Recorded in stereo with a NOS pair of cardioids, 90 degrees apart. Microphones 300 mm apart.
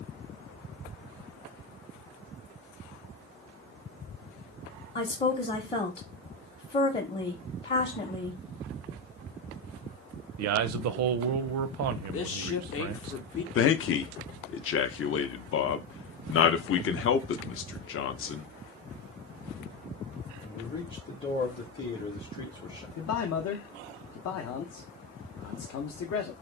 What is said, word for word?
I spoke as I felt, fervently, passionately. The eyes of the whole world were upon him. This ship ain't for people. Becky, ejaculated Bob. Not if we can help it, Mister Johnson. When we reached the door of the theater, the streets were shut. Goodbye, Mother. Goodbye, Hans. Hans comes to Gretel.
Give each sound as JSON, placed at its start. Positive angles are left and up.
{"t": 5.0, "sound": "a woman speaking", "azimuth_deg": 20, "distance_m": 0.7}
{"t": 10.4, "sound": "a man speaking", "azimuth_deg": -65, "distance_m": 0.5}
{"t": 12.1, "sound": "a man speaking", "azimuth_deg": 50, "distance_m": 0.7}
{"t": 13.6, "sound": "a man speaking", "azimuth_deg": 45, "distance_m": 0.5}
{"t": 20.4, "sound": "a man speaking", "azimuth_deg": 20, "distance_m": 0.7}
{"t": 23.0, "sound": "a man speaking", "azimuth_deg": 60, "distance_m": 0.6}